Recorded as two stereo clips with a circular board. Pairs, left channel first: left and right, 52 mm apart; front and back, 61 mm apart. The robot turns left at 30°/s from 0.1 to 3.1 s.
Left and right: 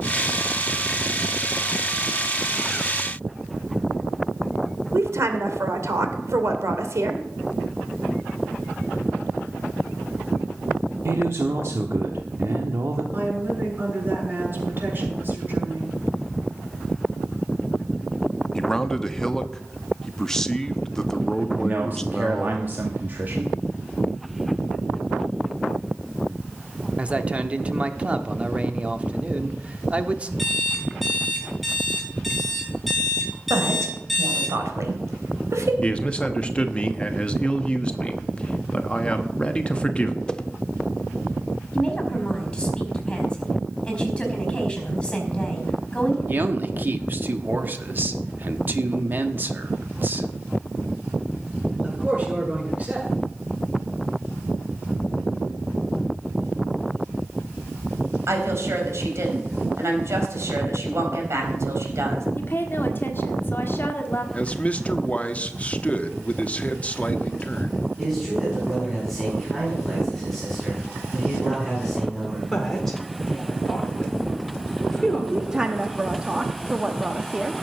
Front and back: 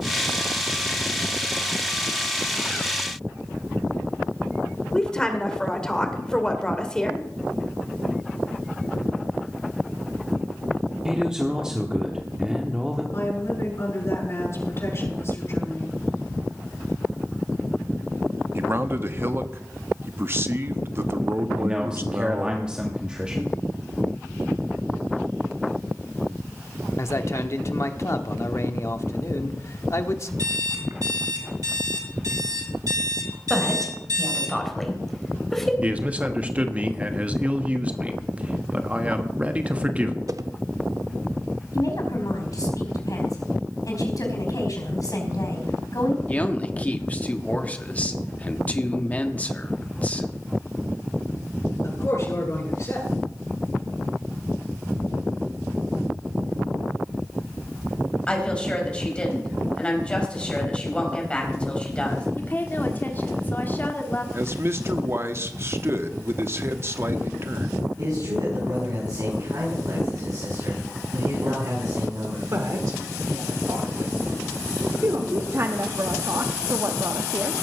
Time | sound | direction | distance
4.9 | a woman speaking | 75° right | 2 m
11.1 | a man speaking | 100° right | 1.2 m
13.1 | a woman speaking | 40° right | 7 m
18.6 | a man speaking | 165° left | 0.9 m
21.6 | a man speaking | 110° right | 1.3 m
27.0 | a man speaking | 30° right | 1.2 m
30.4 | an alarm clock | straight behind | 3.5 m
33.5 | a woman speaking | 85° right | 3.5 m
35.8 | a man speaking | 135° left | 1.1 m
40.3 | a whoosh | 160° left | 0.7 m
41.7 | a woman speaking | 15° left | 4.5 m
46.3 | a man speaking | 55° right | 1.2 m
51.8 | a man speaking | 30° right | 7 m
58.3 | a woman speaking | 70° right | 4 m
62.4 | a woman speaking | 55° left | 1.6 m
64.3 | a man speaking | 145° left | 1.0 m
68.0 | a man speaking | straight behind | 6 m
72.5 | a woman speaking | 170° left | 1.9 m
75.3 | a woman speaking | 160° right | 0.8 m